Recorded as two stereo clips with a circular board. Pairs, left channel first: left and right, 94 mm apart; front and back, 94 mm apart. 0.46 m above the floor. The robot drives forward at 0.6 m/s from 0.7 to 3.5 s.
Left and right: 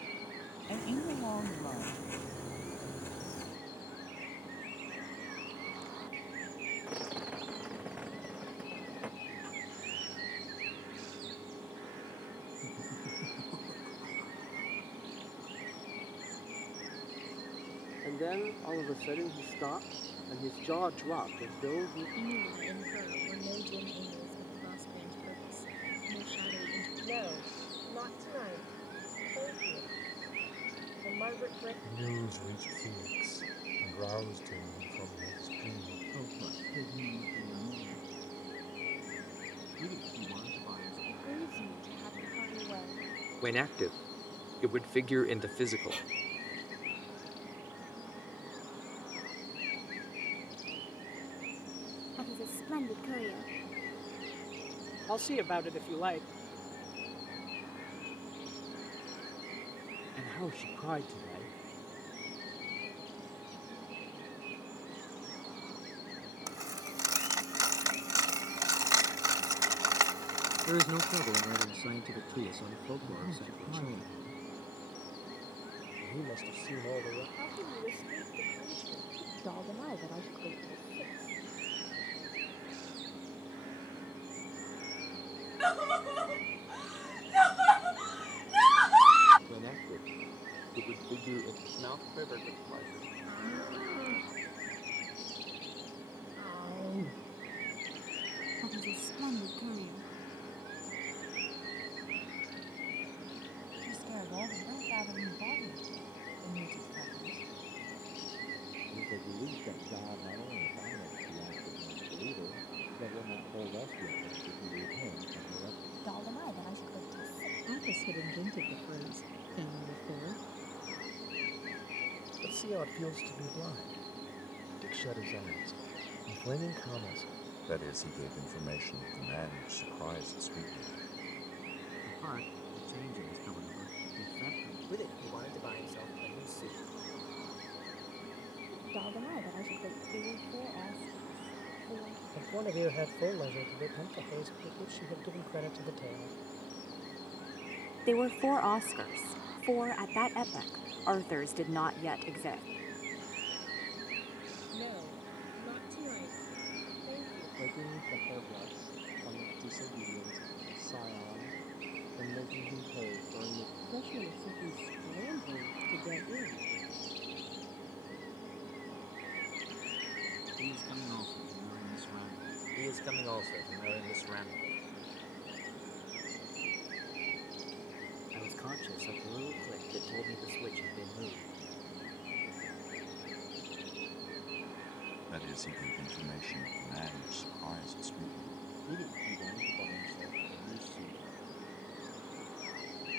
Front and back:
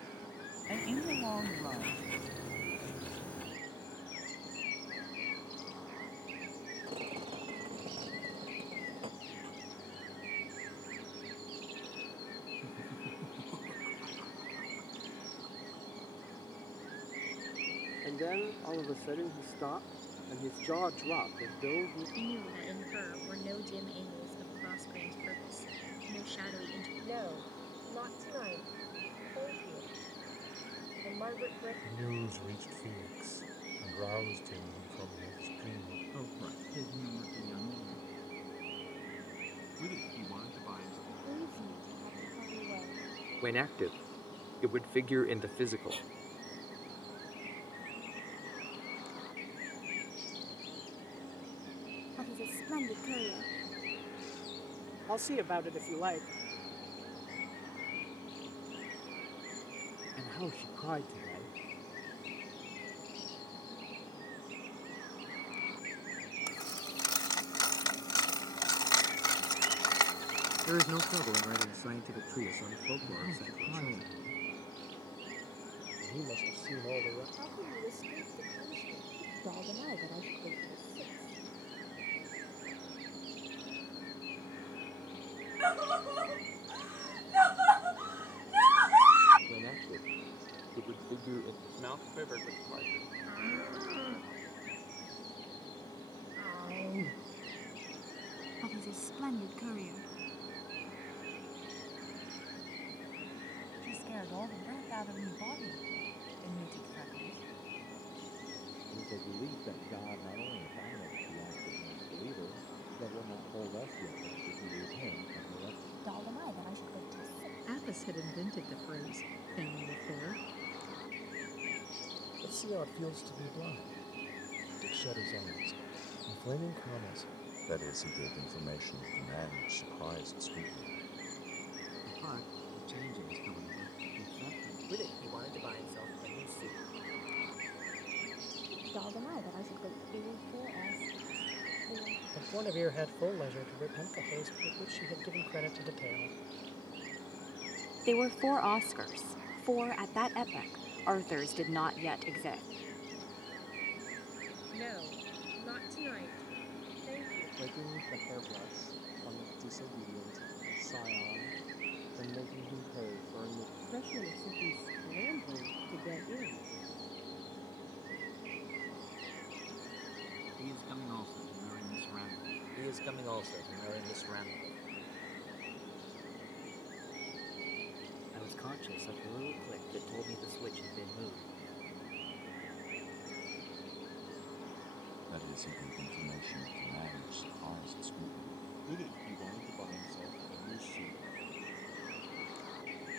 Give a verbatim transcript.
And in the long run, and then all of a sudden he stopped and his jaw dropped as though he knew in her were no dim angles of cross-grained purpose, no shadow into no, not tonight. Thank you. And Margaret Brick. News reached Felix and roused him from his dream. Oh, but his name was the young man. Really, he wanted to buy it. It grieves me to have the party well. When active, it would figure in the physical. But he's a splendid courier. I'll see about it if you like. And how she cried today. There is no trouble in writing a scientific treatise on folklore of Central China. He must have seen all the rest. How can you escape the punishment? Dog and I that I should go to the six. No! No! No! When active, it would figure in his mouth quivered with pleasure. That is a splendid courier. She scared all the breath out of his body. The music practice. Because we believe that God not only follows the acts of the believer, but will not hold us guiltless if we leave him and the rest. Dog am I that I should go to sick. Atlas had invented the phrase family affair. Let's see how it feels to be blind. Dick shut his eyes. In flaming comments. That is, he gave information of the man which surprised Sweetman. The heart, the changes, however, with it, he wanted to buy himself a new suit. Dog am I that I should go clear for us. And Guinevere had full leisure to repent the haste with which she had given credit to the tale. They were four Oscars, for at that epoch, Arthurs did not yet exist. No, not tonight. Thank you. Breaking the hairbrush on the disobedient Scion and making him pay for an expression of simply scrambling to get in. He is coming also to marry Miss Randall. He is coming also to marry Miss Randall. I was conscious of the little click that told me the switch had been moved. That is, he gave information of the man which surprised Sweetman. Really, he wanted to buy himself a new suit.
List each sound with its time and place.
0.7 s a woman speaking: 90° left; by 2.0 s 105° left
6.9 s a rattle: 165° right
12.6 s laughter: 110° right
18.0 s a man speaking: 35° left
22.2 s a woman speaking: 95° right
27.0 s a woman speaking: 135° right
31.8 s a man speaking: 125° left
36.1 s a woman speaking: 75° right
39.8 s a man speaking: 100° right
41.1 s a woman speaking: 175° left
43.4 s a man speaking: 175° left
45.9 s breathing: 170° right
52.2 s a woman speaking: 45° left
55.1 s a man speaking: 155° left
60.2 s a man speaking: 20° left
66.5 s a dropped coin: 40° right
70.7 s a man speaking: 120° right
73.0 s a man speaking: 115° right
76.0 s a man speaking: 105° left
77.4 s a woman speaking: 160° right
79.2 s a woman speaking: 170° left
85.6 s a scream: straight behind
89.5 s a man speaking: 135° right
91.6 s a man speaking: 115° right
93.3 s a shout: 130° right
98.6 s a woman speaking: 95° right
103.8 s a woman speaking: 65° right
108.9 s a man speaking: 60° right
115.8 s a woman speaking: 135° left
117.7 s a woman speaking: 85° right
122.4 s a man speaking: 15° left
127.7 s a man speaking: 35° left
132.1 s a man speaking: 155° right
134.9 s a man speaking: 120° left
138.7 s a woman speaking: 120° right
140.1 s a woman speaking: 160° right
142.3 s a man speaking: 95° right
148.1 s a woman speaking: 70° left
154.7 s a woman speaking: 85° right
157.6 s a man speaking: 125° right
163.8 s a woman speaking: 70° right
170.6 s a man speaking: 105° right
172.8 s a man speaking: 145° right
178.3 s a man speaking: 50° right
185.3 s a man speaking: 175° left
188.9 s a man speaking: 90° right